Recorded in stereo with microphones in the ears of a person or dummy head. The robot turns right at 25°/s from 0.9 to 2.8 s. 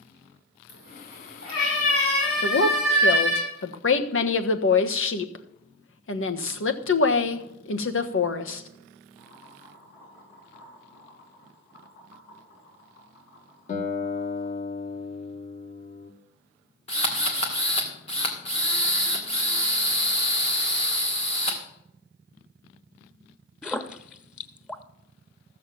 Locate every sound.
0.7 s a cat meowing: 105° left, 6 m; by 3.4 s 155° left, 6 m
2.4 s a woman speaking: 75° left (ahead or behind), 1.3 m; by 8.7 s 70° left (ahead or behind), 1.3 m
9.2 s boiling: 45° left (ahead or behind), 9 m
13.7 s a guitar: 60° left (ahead or behind), 1.6 m
16.9 s a drill: 35° left (ahead or behind), 2 m
23.6 s a splash: 15° left (ahead or behind), 1.0 m